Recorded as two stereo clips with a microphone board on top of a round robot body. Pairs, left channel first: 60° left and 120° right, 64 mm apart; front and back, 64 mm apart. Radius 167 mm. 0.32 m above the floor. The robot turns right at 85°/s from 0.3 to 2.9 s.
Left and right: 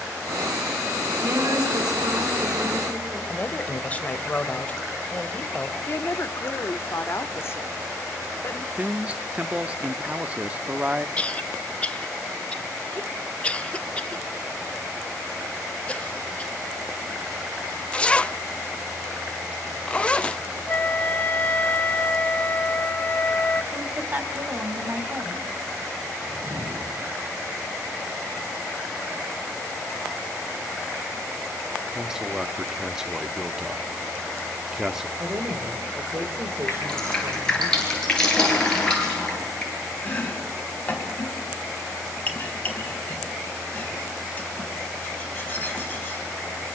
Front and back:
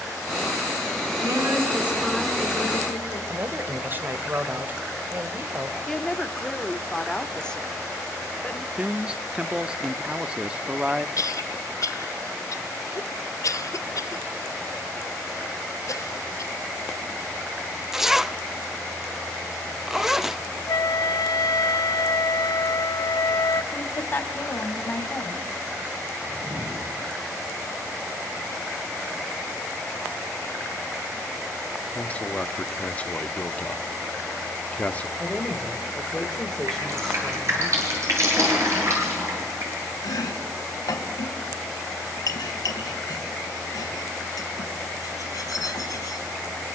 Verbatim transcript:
Another English knight rode out, and he felt he had never clearly thought out the city. Tombs, temples, and palaces arrived. Please put that pillow under my head. Castle after castle I built up. Castle. At any rate, a great sensation was spreading.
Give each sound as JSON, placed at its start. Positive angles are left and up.
{"t": 1.2, "sound": "a woman speaking", "azimuth_deg": -170, "distance_m": 5.5}
{"t": 3.3, "sound": "a woman speaking", "azimuth_deg": 125, "distance_m": 2.0}
{"t": 5.9, "sound": "a woman speaking", "azimuth_deg": 70, "distance_m": 1.7}
{"t": 8.8, "sound": "a man speaking", "azimuth_deg": -140, "distance_m": 0.8}
{"t": 11.2, "sound": "a cough", "azimuth_deg": -5, "distance_m": 1.8}
{"t": 17.9, "sound": "a zipper", "azimuth_deg": 105, "distance_m": 0.5}
{"t": 20.7, "sound": "a flute", "azimuth_deg": -5, "distance_m": 0.9}
{"t": 23.7, "sound": "a woman speaking", "azimuth_deg": -60, "distance_m": 4.0}
{"t": 26.2, "sound": "a whoosh", "azimuth_deg": -155, "distance_m": 6.5}
{"t": 31.9, "sound": "a man speaking", "azimuth_deg": -50, "distance_m": 0.9}
{"t": 35.2, "sound": "a woman speaking", "azimuth_deg": -80, "distance_m": 2.0}
{"t": 36.7, "sound": "dripping", "azimuth_deg": 135, "distance_m": 9.5}
{"t": 40.0, "sound": "chopping", "azimuth_deg": -5, "distance_m": 3.5}